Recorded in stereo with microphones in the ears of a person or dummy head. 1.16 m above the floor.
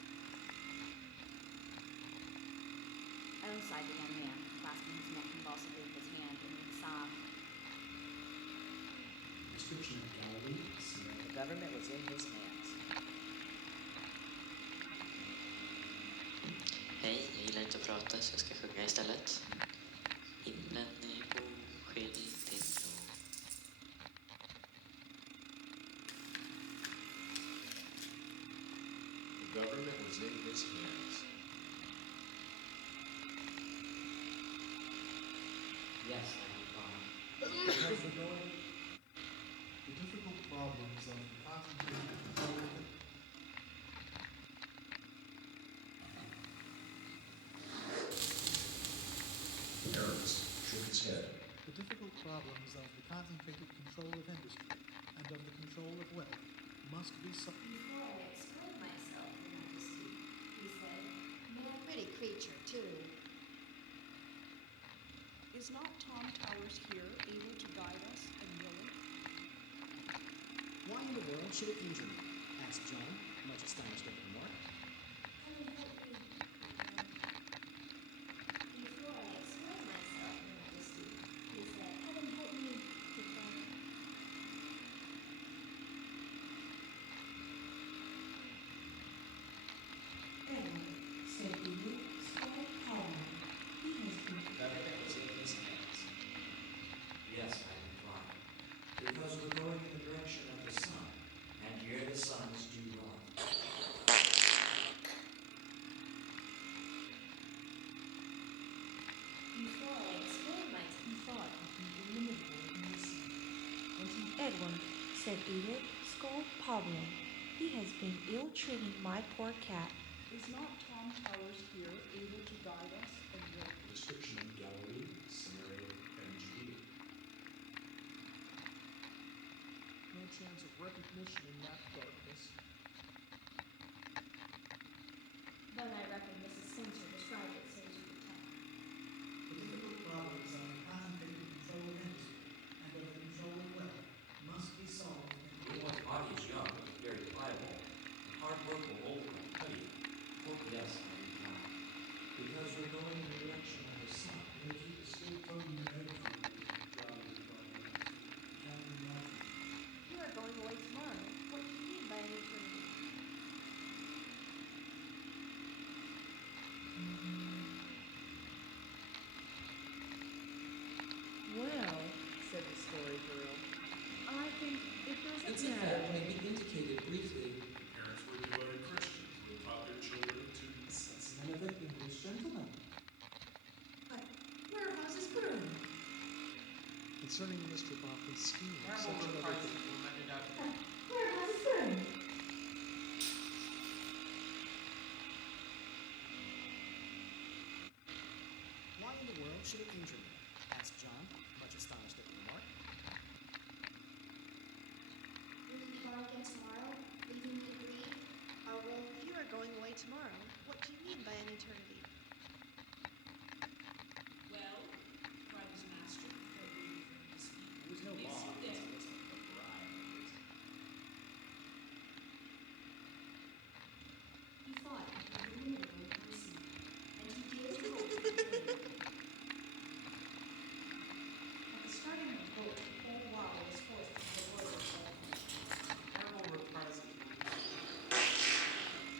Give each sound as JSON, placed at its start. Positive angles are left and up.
{"t": 3.4, "sound": "a woman speaking", "side_deg": 15, "distance_m": 0.7}
{"t": 9.5, "sound": "a man speaking", "side_deg": 80, "distance_m": 1.7}
{"t": 11.2, "sound": "a man speaking", "side_deg": 15, "distance_m": 0.6}
{"t": 16.4, "sound": "singing", "side_deg": -70, "distance_m": 0.7}
{"t": 22.1, "sound": "a dropped coin", "side_deg": -65, "distance_m": 2.0}
{"t": 26.1, "sound": "chewing", "side_deg": 60, "distance_m": 0.7}
{"t": 29.4, "sound": "a man speaking", "side_deg": -80, "distance_m": 1.5}
{"t": 36.0, "sound": "a man speaking", "side_deg": -25, "distance_m": 3.5}
{"t": 37.4, "sound": "a sneeze", "side_deg": 25, "distance_m": 0.5}
{"t": 39.9, "sound": "a man speaking", "side_deg": 20, "distance_m": 1.5}
{"t": 41.8, "sound": "a rattle", "side_deg": 75, "distance_m": 2.0}
{"t": 46.0, "sound": "a zipper", "side_deg": -45, "distance_m": 4.0}
{"t": 48.1, "sound": "a thud", "side_deg": -20, "distance_m": 1.3}
{"t": 49.9, "sound": "a man speaking", "side_deg": -80, "distance_m": 6.0}
{"t": 51.7, "sound": "a man speaking", "side_deg": 25, "distance_m": 0.6}
{"t": 57.6, "sound": "a woman speaking", "side_deg": 75, "distance_m": 2.0}
{"t": 61.9, "sound": "a woman speaking", "side_deg": -45, "distance_m": 1.0}
{"t": 65.5, "sound": "a woman speaking", "side_deg": -85, "distance_m": 0.8}
{"t": 70.8, "sound": "a man speaking", "side_deg": 40, "distance_m": 0.6}
{"t": 75.4, "sound": "a woman speaking", "side_deg": -85, "distance_m": 6.0}
{"t": 78.7, "sound": "a woman speaking", "side_deg": -70, "distance_m": 5.0}
{"t": 82.0, "sound": "a woman speaking", "side_deg": 30, "distance_m": 1.2}
{"t": 90.5, "sound": "a woman speaking", "side_deg": 60, "distance_m": 2.5}
{"t": 94.5, "sound": "a man speaking", "side_deg": -70, "distance_m": 6.0}
{"t": 97.2, "sound": "a man speaking", "side_deg": -50, "distance_m": 6.0}
{"t": 103.4, "sound": "a bird", "side_deg": -30, "distance_m": 0.6}
{"t": 105.0, "sound": "a clap", "side_deg": 35, "distance_m": 4.5}
{"t": 109.5, "sound": "a woman speaking", "side_deg": -40, "distance_m": 2.5}
{"t": 111.0, "sound": "a woman speaking", "side_deg": -25, "distance_m": 1.2}
{"t": 114.4, "sound": "a woman speaking", "side_deg": -15, "distance_m": 0.5}
{"t": 120.3, "sound": "a woman speaking", "side_deg": 25, "distance_m": 1.2}
{"t": 123.8, "sound": "a man speaking", "side_deg": 0, "distance_m": 3.0}
{"t": 130.1, "sound": "a woman speaking", "side_deg": 20, "distance_m": 0.5}
{"t": 135.7, "sound": "a woman speaking", "side_deg": 20, "distance_m": 1.2}
{"t": 139.5, "sound": "a man speaking", "side_deg": -65, "distance_m": 2.5}
{"t": 145.6, "sound": "a man speaking", "side_deg": -70, "distance_m": 5.0}
{"t": 150.6, "sound": "a man speaking", "side_deg": -40, "distance_m": 4.0}
{"t": 154.5, "sound": "a man speaking", "side_deg": 25, "distance_m": 4.0}
{"t": 160.0, "sound": "a woman speaking", "side_deg": 10, "distance_m": 1.1}
{"t": 166.9, "sound": "a phone buzzing", "side_deg": 30, "distance_m": 0.7}
{"t": 171.5, "sound": "a woman speaking", "side_deg": 5, "distance_m": 0.6}
{"t": 175.5, "sound": "a woman speaking", "side_deg": -85, "distance_m": 4.0}
{"t": 177.8, "sound": "a man speaking", "side_deg": -70, "distance_m": 5.5}
{"t": 180.9, "sound": "a woman speaking", "side_deg": 15, "distance_m": 2.5}
{"t": 184.1, "sound": "a woman speaking", "side_deg": -80, "distance_m": 4.5}
{"t": 187.2, "sound": "a man speaking", "side_deg": 15, "distance_m": 0.6}
{"t": 188.8, "sound": "a woman speaking", "side_deg": -5, "distance_m": 2.5}
{"t": 190.6, "sound": "a woman speaking", "side_deg": 15, "distance_m": 3.5}
{"t": 193.2, "sound": "a dropped coin", "side_deg": -60, "distance_m": 4.0}
{"t": 199.0, "sound": "a man speaking", "side_deg": 85, "distance_m": 0.5}
{"t": 205.7, "sound": "a woman speaking", "side_deg": -65, "distance_m": 2.0}
{"t": 209.1, "sound": "a woman speaking", "side_deg": -45, "distance_m": 0.7}
{"t": 214.5, "sound": "a woman speaking", "side_deg": -70, "distance_m": 3.5}
{"t": 217.8, "sound": "a man speaking", "side_deg": 25, "distance_m": 1.2}
{"t": 224.7, "sound": "a woman speaking", "side_deg": 5, "distance_m": 4.5}
{"t": 227.7, "sound": "laughter", "side_deg": -45, "distance_m": 0.8}
{"t": 231.7, "sound": "a woman speaking", "side_deg": -75, "distance_m": 1.9}
{"t": 234.1, "sound": "cutlery clinking", "side_deg": -50, "distance_m": 3.5}
{"t": 236.1, "sound": "a woman speaking", "side_deg": -60, "distance_m": 4.0}
{"t": 237.4, "sound": "a bird", "side_deg": 5, "distance_m": 3.0}